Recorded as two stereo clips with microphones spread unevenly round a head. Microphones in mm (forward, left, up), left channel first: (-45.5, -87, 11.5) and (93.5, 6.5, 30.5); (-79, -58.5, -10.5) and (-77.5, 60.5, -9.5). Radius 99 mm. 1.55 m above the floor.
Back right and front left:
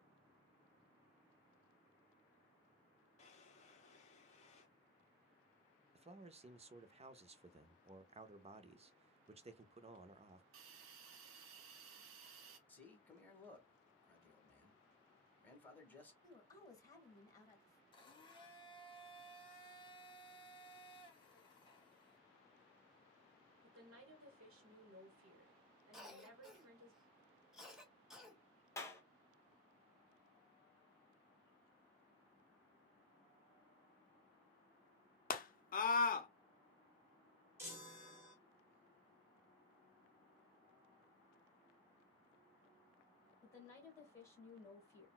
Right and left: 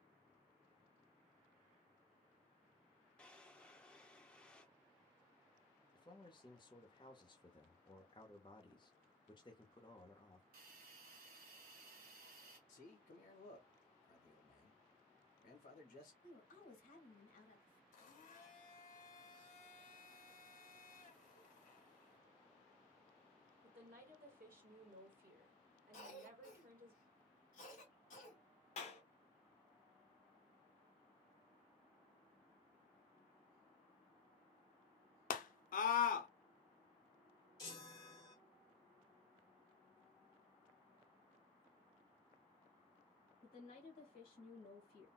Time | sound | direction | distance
3.2 | a drawer | 165° right | 0.7 m
6.0 | a man speaking | 25° right | 0.5 m
10.5 | a hiss | 60° left | 0.6 m
12.7 | a man speaking | 65° right | 1.4 m
16.2 | a woman speaking | 75° right | 1.6 m
17.9 | a blender | 80° right | 1.1 m
23.6 | a woman speaking | 60° left | 1.1 m
25.9 | a cough | 50° right | 1.7 m
28.8 | a clap | 70° right | 1.1 m
35.3 | a scream | 100° right | 0.6 m
37.6 | a chime | 30° right | 1.6 m
43.4 | a woman speaking | 75° right | 1.5 m